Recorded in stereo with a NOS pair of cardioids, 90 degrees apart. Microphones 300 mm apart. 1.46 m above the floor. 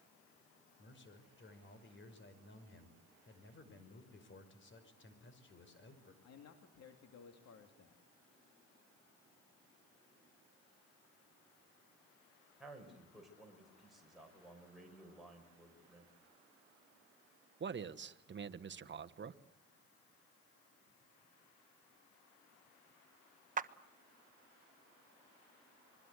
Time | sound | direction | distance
0.8 | a man speaking | 40° left | 5.5 m
6.2 | a man speaking | 60° left | 3 m
12.6 | a man speaking | straight ahead | 6 m
17.6 | a man speaking | 35° right | 1.2 m
23.6 | a clap | 25° right | 1.2 m